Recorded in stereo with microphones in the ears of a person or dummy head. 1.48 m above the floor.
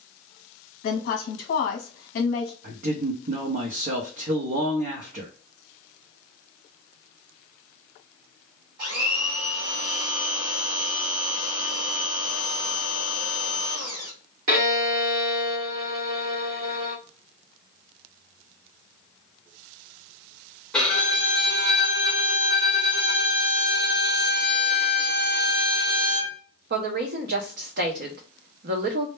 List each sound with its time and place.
0.8 s a woman speaking: 45° left (ahead or behind), 0.7 m
2.6 s a man speaking: 50° right (ahead or behind), 0.6 m
8.8 s a blender: 45° right (ahead or behind), 1.3 m
14.5 s a violin: 45° right (ahead or behind), 1.0 m
20.7 s a violin: centre (ahead or behind), 1.0 m
26.7 s a woman speaking: 45° right (ahead or behind), 0.5 m